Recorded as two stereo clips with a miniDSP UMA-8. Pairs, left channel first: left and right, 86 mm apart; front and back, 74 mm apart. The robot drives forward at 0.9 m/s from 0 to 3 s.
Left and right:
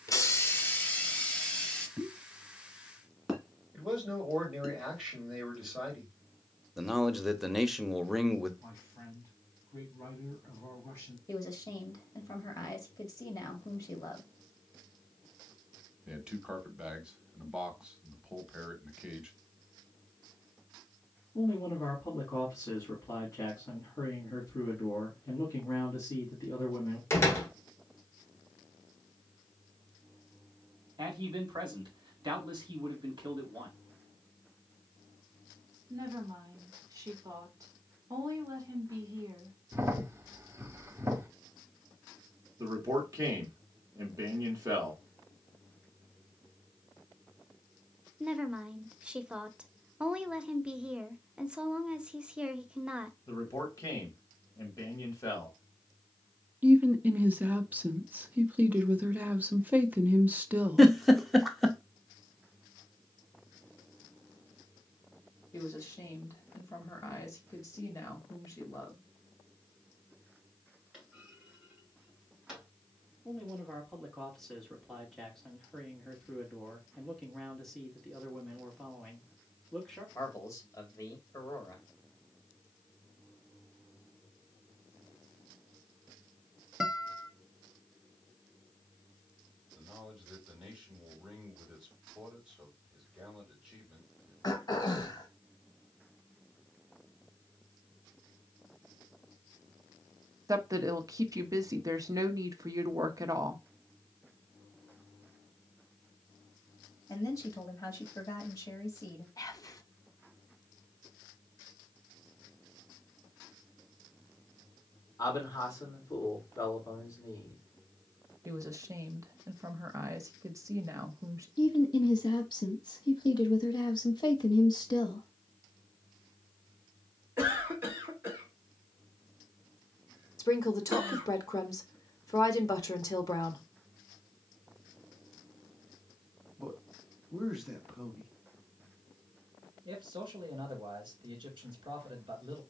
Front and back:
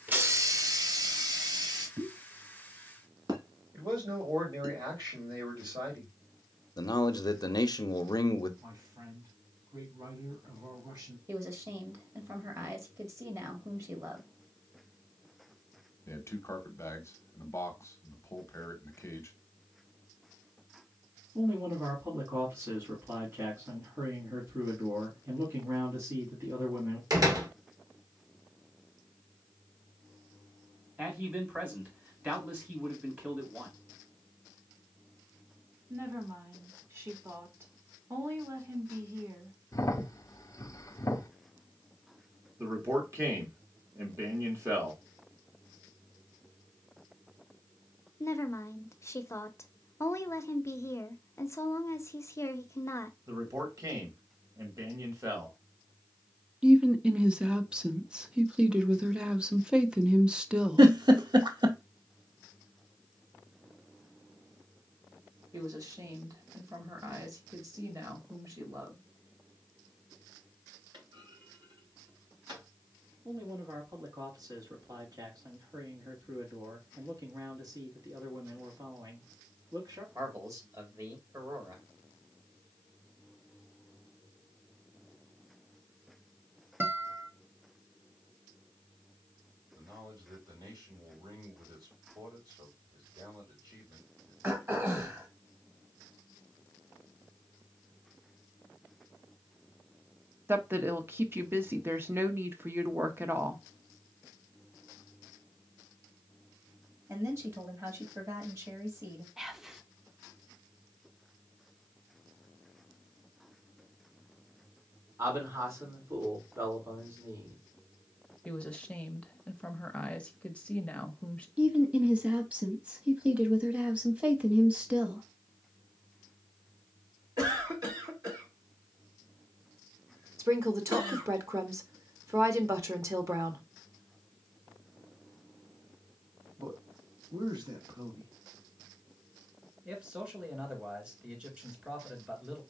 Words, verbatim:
It was no ordinary action they were deciding. The knowledge that the nation will ring with my friend, great writer of our Russian. He was ashamed, and from her eyes he could see now whom she loved. They had two carpet bags, and a box, and a pole parrot in a cage. Only one of our public officers, replied Jackson, hurrying her through a door and looking round to see that the other women... Had he been present, doubtless he would have been killed at once. Never mind, she thought. Only let him be here. The report came, and Banyan fell. Never mind, she thought. Only let him be here, and so long as he's here he cannot. The report came, and Banyan fell. Even in his absence, he pleaded with her to have some faith in him still. He was ashamed, and from her eyes he could see now whom she loved. Only one of our public officers, replied Jackson, hurrying her through a door and looking round to see that the other women were following. Look sharp. Marvels of the Aurora. The knowledge that the nation will ring with its plaudits of his gallant achievement. Except that it'll keep you busy. There's no need for you to work at all. And then she told him how she'd forgotten Cherry's seed. F. Aben Hassan Fool fell upon his knee. He was ashamed, and from her eyes he could see now whom she... Even in his absence, he pleaded with her to have some faith in him still. Sprinkle the top with breadcrumbs, fried in butter until brown. But where's that pony? If socially and otherwise the Egyptians profited but little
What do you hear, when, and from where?
0.1 s a hiss: 120° left, 0.6 m; by 1.9 s 170° left, 1.9 m
2.0 s a pop: 165° right, 0.9 m; by 4.7 s 175° right, 1.8 m
3.7 s a man speaking: 175° right, 3.5 m
6.8 s a man speaking: 5° right, 0.6 m
8.6 s a man speaking: 150° left, 3 m
11.3 s a woman speaking: 135° left, 1.3 m
16.1 s a man speaking: 15° right, 0.8 m
21.4 s a man speaking: 135° left, 2.0 m
27.1 s a door slam: 150° left, 1.4 m
31.0 s a man speaking: 115° right, 2 m
35.9 s a woman speaking: 135° right, 1.7 m
39.7 s a crack: 35° right, 0.6 m
42.6 s a man speaking: 135° right, 1.7 m
48.2 s a woman speaking: 20° right, 0.6 m
53.3 s a man speaking: 140° left, 1.8 m
56.6 s a woman speaking: 125° right, 0.6 m
60.8 s a giggle: straight behind, 0.7 m
65.5 s a woman speaking: 140° left, 1.7 m
70.9 s a clunk: 170° right, 3 m
73.2 s a man speaking: 175° left, 1.6 m
80.2 s a man speaking: 140° left, 1.6 m
86.8 s a guitar: 165° right, 0.7 m
89.8 s a man speaking: 170° right, 3.5 m
94.4 s throat clearing: 125° left, 1.2 m
100.5 s a woman speaking: 130° right, 0.7 m
107.1 s a woman speaking: 135° left, 1.7 m
109.4 s whispering: 100° left, 0.5 m
115.2 s a man speaking: 140° left, 2.5 m
118.5 s a woman speaking: 70° right, 0.8 m
121.6 s a woman speaking: 110° left, 1.0 m
127.4 s a cough: 150° right, 2.5 m
130.4 s a woman speaking: 135° left, 0.9 m
136.6 s a man speaking: 175° right, 1.3 m
139.8 s a man speaking: 110° right, 2.5 m